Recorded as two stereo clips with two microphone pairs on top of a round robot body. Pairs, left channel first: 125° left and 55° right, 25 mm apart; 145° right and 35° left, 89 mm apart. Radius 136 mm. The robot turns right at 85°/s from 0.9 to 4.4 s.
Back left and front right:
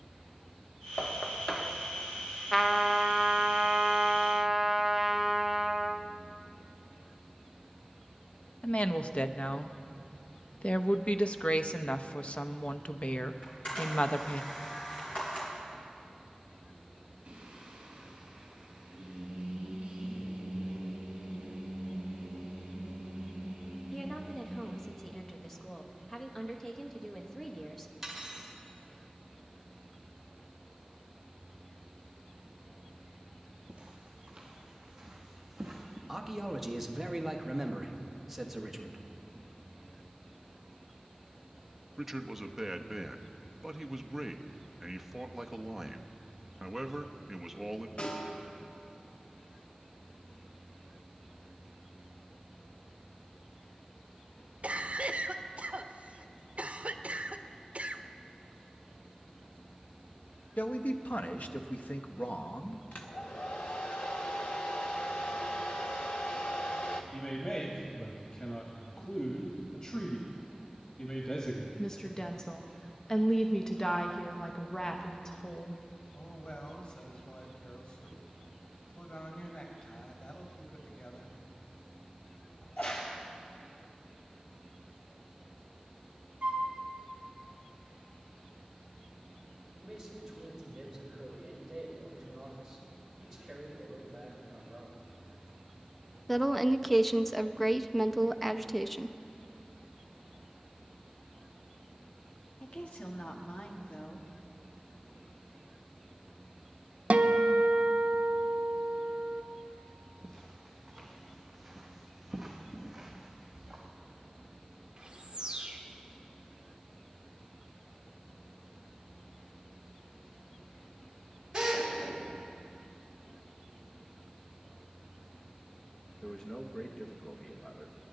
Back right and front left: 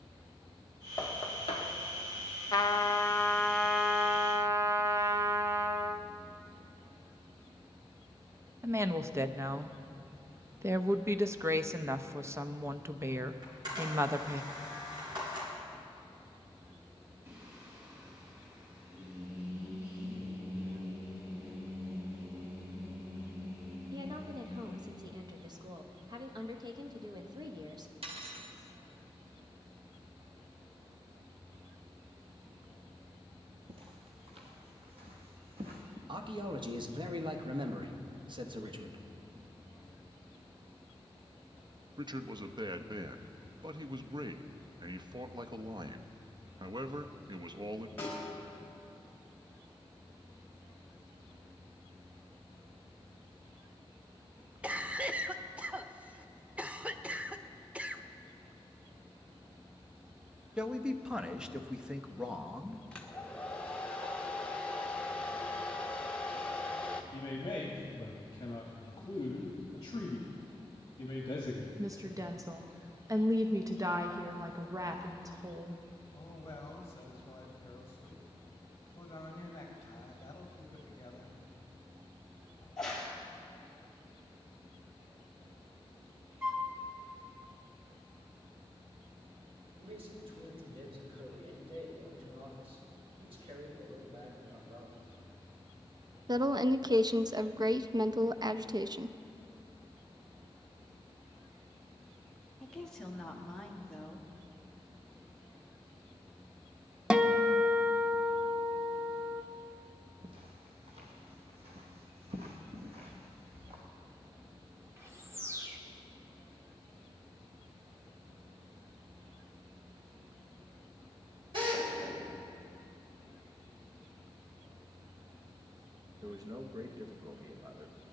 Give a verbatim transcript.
The man was dead now. There would be disgrace enough for someone to bear in Mother Pig. He had not been at home since he entered the school, having undertaken to do in three years. Archaeology is very like remembering, said Sir Richard. Richard was a bad man, but he was brave, and he fought like a lion. However, it was all it took. Shall we be punished if we think wrong? He may make, but he cannot conclude, a treaty. He may designate. Mister Denzel, and leave me to die here like a rat in its hole. Oh well, said his wife carelessly. Put on your necktie, that'll keep it together. You may see twenty heads of curly any day going to an office, each carrying a little bag of umbrella. Little indications of great mental agitation. I guess he'll not mind, though. There was no great difficulty in Mother.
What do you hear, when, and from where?
1.0 s knocking: 150° left, 1.6 m; by 1.8 s 140° right, 1.6 m
2.5 s a trumpet: 140° right, 1.0 m; by 6.1 s 20° left, 1.0 m
8.6 s a woman speaking: 85° left, 0.8 m
13.4 s a camera shutter: 80° left, 3.5 m
17.2 s singing: 20° right, 6.5 m
23.9 s a woman speaking: 45° left, 1.7 m
28.0 s cutlery clinking: 25° left, 1.7 m
33.7 s footsteps: 5° left, 1.2 m; by 36.0 s 20° left, 3 m
36.1 s a man speaking: 25° left, 1.5 m
42.0 s a man speaking: 20° left, 1.0 m
48.0 s a snare drum: 145° left, 4 m
54.6 s a cough: 40° right, 1.0 m
60.6 s a man speaking: 110° left, 1.0 m
62.9 s a hair dryer: 135° left, 0.5 m
67.1 s a man speaking: 170° left, 1.6 m
71.8 s a woman speaking: 55° left, 1.0 m
76.1 s a man speaking: 150° left, 3.5 m
82.6 s a crack: 130° left, 3.5 m
86.4 s a flute: 30° right, 3 m
89.8 s a man speaking: 20° left, 4.5 m
96.3 s a woman speaking: 30° left, 0.7 m
102.6 s a woman speaking: 125° left, 1.8 m
107.1 s a guitar: 40° right, 0.8 m
110.2 s footsteps: 60° left, 1.7 m; by 113.8 s 20° left, 3 m
115.0 s a bird: 15° right, 1.7 m
121.5 s a drill: 10° left, 4 m
126.2 s a man speaking: 55° left, 1.3 m